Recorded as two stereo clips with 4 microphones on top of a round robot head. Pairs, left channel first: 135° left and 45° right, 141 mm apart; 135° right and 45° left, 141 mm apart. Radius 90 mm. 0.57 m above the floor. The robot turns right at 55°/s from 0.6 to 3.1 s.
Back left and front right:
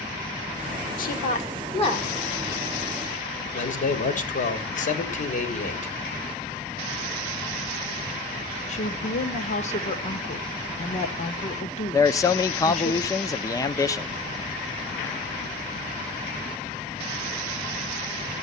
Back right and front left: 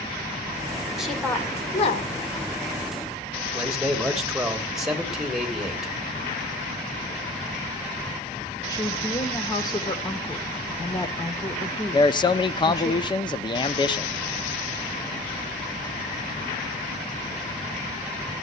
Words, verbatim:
She thought, look. Wednesday, March twelfth, seventeen eighty-eight. She would be in the house of her uncle, and that uncle would do. There are so many convolutions of the ambition.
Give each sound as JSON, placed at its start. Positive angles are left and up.
{"t": 1.0, "sound": "a woman speaking", "azimuth_deg": 130, "distance_m": 2.5}
{"t": 3.5, "sound": "a man speaking", "azimuth_deg": 130, "distance_m": 2.0}
{"t": 8.7, "sound": "a woman speaking", "azimuth_deg": 165, "distance_m": 2.0}
{"t": 11.9, "sound": "a man speaking", "azimuth_deg": -175, "distance_m": 0.8}